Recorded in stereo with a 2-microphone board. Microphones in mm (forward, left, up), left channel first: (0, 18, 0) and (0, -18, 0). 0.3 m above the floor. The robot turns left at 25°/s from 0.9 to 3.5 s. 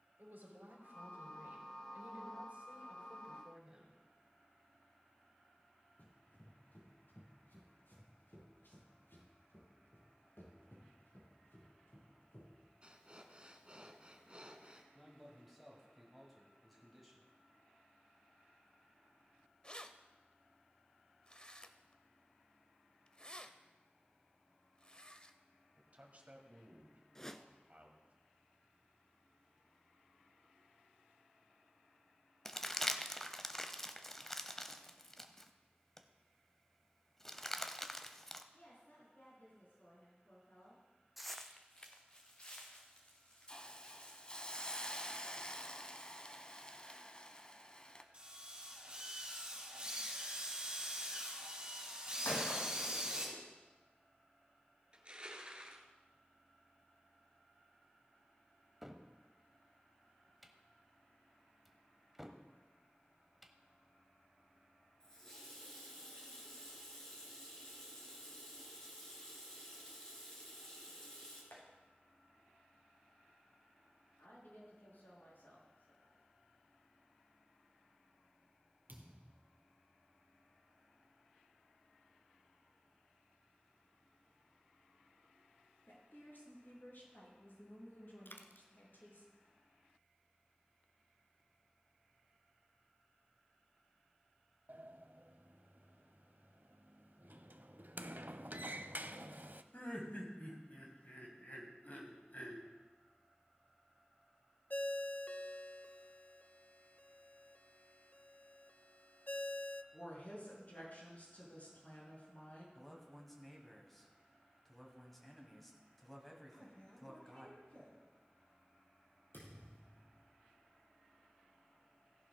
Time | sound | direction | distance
0.2 | a woman speaking | 95° right | 4.5 m
6.0 | running footsteps | 55° left (ahead or behind) | 4 m
12.8 | breathing | 30° right (ahead or behind) | 1.1 m
14.9 | a man speaking | centre (ahead or behind) | 1.4 m
19.6 | keys jangling | 25° left (ahead or behind) | 0.6 m
25.8 | a man speaking | 45° right (ahead or behind) | 1.5 m
27.1 | a whoosh | 15° left (ahead or behind) | 0.5 m
32.5 | crumpling | 10° left (ahead or behind) | 0.6 m
38.5 | a woman speaking | 70° left (ahead or behind) | 3.5 m
41.2 | footsteps | 5° right (ahead or behind) | 0.7 m
43.5 | a hiss | 25° left (ahead or behind) | 0.7 m
48.1 | a drill | 30° right (ahead or behind) | 5.5 m
52.2 | a gunshot | 45° left (ahead or behind) | 1.9 m
54.9 | crushing | 30° right (ahead or behind) | 1.2 m
58.8 | a cupboard door | 5° right (ahead or behind) | 0.8 m
65.0 | a running tap | 20° left (ahead or behind) | 3.5 m
71.5 | tapping | 80° left | 4 m
74.2 | a woman speaking | 70° left (ahead or behind) | 5 m
78.9 | a thud | 60° right (ahead or behind) | 1.4 m
85.9 | a woman speaking | 70° left (ahead or behind) | 4.5 m
88.2 | a dropped coin | 80° left | 0.9 m
94.7 | a sliding door | 60° right (ahead or behind) | 0.5 m
99.7 | laughter | 50° left (ahead or behind) | 2.5 m
104.7 | a ringtone | 50° left (ahead or behind) | 0.5 m
109.9 | a woman speaking | 45° left (ahead or behind) | 4 m
112.8 | a man speaking | 5° left (ahead or behind) | 2.0 m
116.5 | a woman speaking | 50° left (ahead or behind) | 3 m
119.3 | a thud | 80° left | 5 m